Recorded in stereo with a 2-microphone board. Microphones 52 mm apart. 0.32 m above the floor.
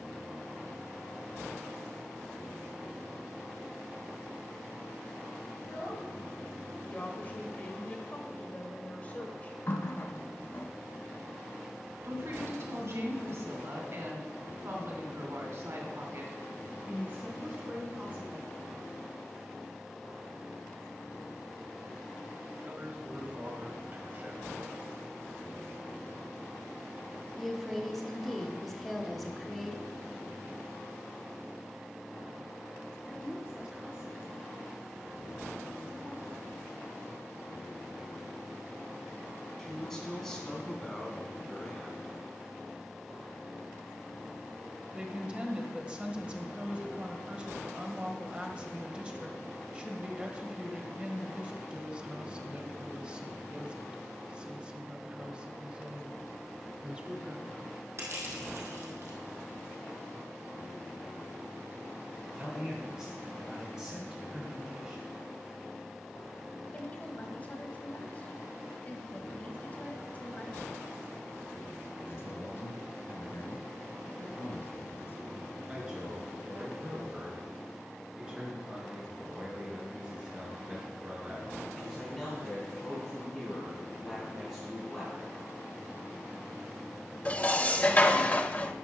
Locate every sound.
5.5 s a child speaking: 50° left (ahead or behind), 5 m
6.9 s a woman speaking: 30° left (ahead or behind), 1.3 m
9.7 s a running tap: 45° left (ahead or behind), 1.2 m
12.0 s a woman speaking: 60° right (ahead or behind), 3 m
16.9 s a woman speaking: 30° right (ahead or behind), 3 m
22.6 s a man speaking: 40° right (ahead or behind), 1.9 m
27.4 s a woman speaking: 5° right (ahead or behind), 1.0 m
33.0 s a woman speaking: 20° right (ahead or behind), 4 m
39.6 s a man speaking: 5° left (ahead or behind), 3 m
44.9 s a woman speaking: 20° right (ahead or behind), 1.3 m
51.7 s a woman speaking: 20° right (ahead or behind), 1.2 m
58.0 s crushing: 55° right (ahead or behind), 3 m
62.4 s a man speaking: 15° right (ahead or behind), 2.5 m
66.7 s a woman speaking: 30° left (ahead or behind), 1.7 m
72.1 s a man speaking: 50° left (ahead or behind), 1.9 m
75.7 s a man speaking: 20° right (ahead or behind), 4 m
81.8 s a man speaking: 5° right (ahead or behind), 3 m
87.2 s dishes clattering: 25° left (ahead or behind), 0.6 m